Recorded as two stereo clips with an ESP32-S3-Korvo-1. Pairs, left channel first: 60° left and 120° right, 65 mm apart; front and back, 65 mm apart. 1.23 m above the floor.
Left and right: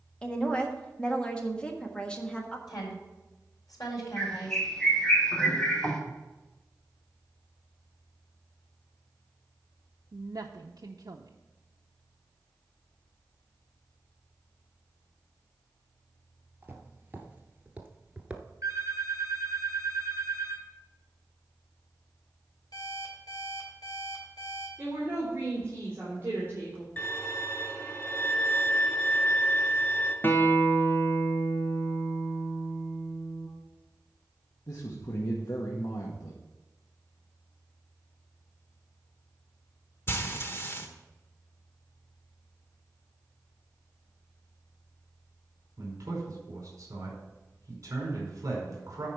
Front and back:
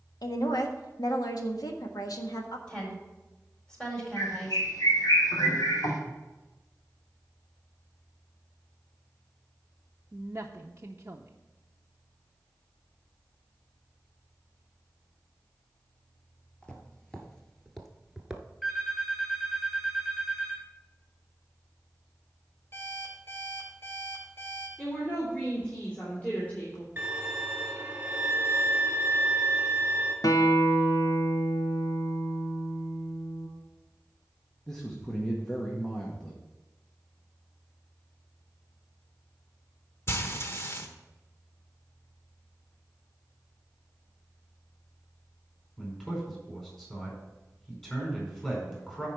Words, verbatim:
In the north, metallurgy and food preparation have up. ten. Spanish canapes. Nothing can kill me. There were no green teas on the dinner table. This was putting it very mildly. When Teufelsborst saw it, he turned and fled with a cry.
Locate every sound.
0.2 s a woman speaking: 15° right, 1.4 m
2.7 s a woman speaking: 80° left, 4.5 m
4.2 s a bird: 20° right, 2.0 m
10.1 s a woman speaking: 125° right, 0.6 m
16.6 s footsteps: 70° right, 1.7 m; by 18.4 s 135° right, 1.2 m
18.6 s a phone ringing: 75° right, 3.5 m
22.7 s an alarm clock: 50° left, 3 m
24.8 s a woman speaking: 65° right, 3 m
27.0 s a violin: 120° left, 2.5 m
30.2 s a guitar: 5° left, 1.2 m
34.7 s a man speaking: 80° left, 1.3 m
40.1 s frying: 25° left, 1.1 m
45.8 s a man speaking: 80° right, 4.5 m